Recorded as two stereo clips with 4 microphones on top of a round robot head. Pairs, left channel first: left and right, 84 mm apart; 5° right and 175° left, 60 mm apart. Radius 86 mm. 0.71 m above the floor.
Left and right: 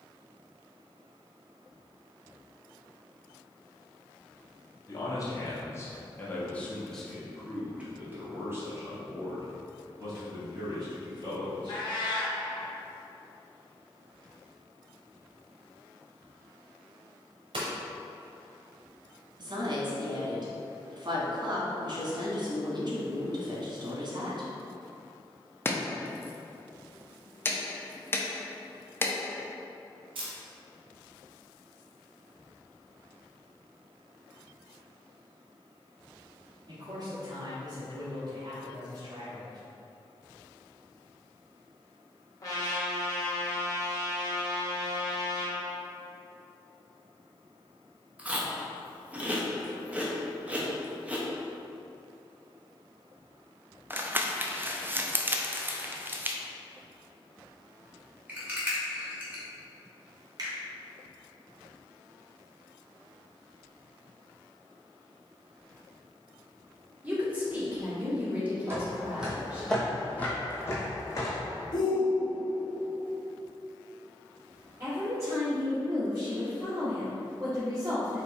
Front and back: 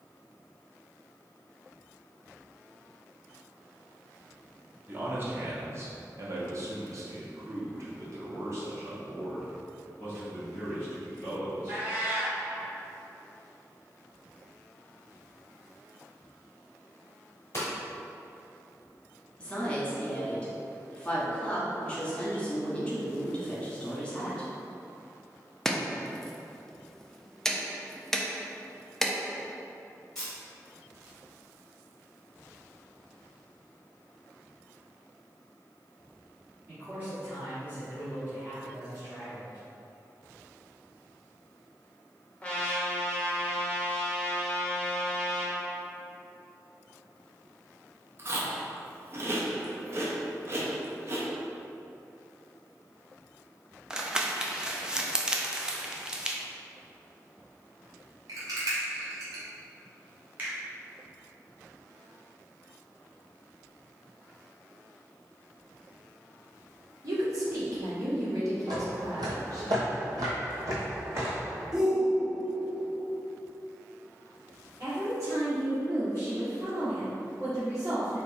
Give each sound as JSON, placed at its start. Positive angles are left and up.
{"t": 4.9, "sound": "a man speaking", "azimuth_deg": 125, "distance_m": 1.6}
{"t": 11.7, "sound": "a cat meowing", "azimuth_deg": 120, "distance_m": 1.8}
{"t": 17.5, "sound": "hammering", "azimuth_deg": -65, "distance_m": 0.8}
{"t": 19.4, "sound": "a woman speaking", "azimuth_deg": -75, "distance_m": 1.3}
{"t": 25.6, "sound": "chopping", "azimuth_deg": 70, "distance_m": 0.7}
{"t": 30.1, "sound": "a camera shutter", "azimuth_deg": -85, "distance_m": 1.1}
{"t": 36.7, "sound": "a man speaking", "azimuth_deg": -115, "distance_m": 1.3}
{"t": 42.4, "sound": "a trumpet", "azimuth_deg": 65, "distance_m": 1.4}
{"t": 48.2, "sound": "chewing", "azimuth_deg": -155, "distance_m": 0.9}
{"t": 53.9, "sound": "crumpling", "azimuth_deg": -120, "distance_m": 0.6}
{"t": 58.3, "sound": "a rattle", "azimuth_deg": -160, "distance_m": 1.7}
{"t": 60.4, "sound": "a finger snap", "azimuth_deg": -120, "distance_m": 1.2}
{"t": 67.0, "sound": "a woman speaking", "azimuth_deg": -160, "distance_m": 1.7}
{"t": 68.7, "sound": "footsteps", "azimuth_deg": -145, "distance_m": 1.1}
{"t": 71.7, "sound": "a shout", "azimuth_deg": 100, "distance_m": 1.3}
{"t": 74.8, "sound": "a woman speaking", "azimuth_deg": -145, "distance_m": 1.8}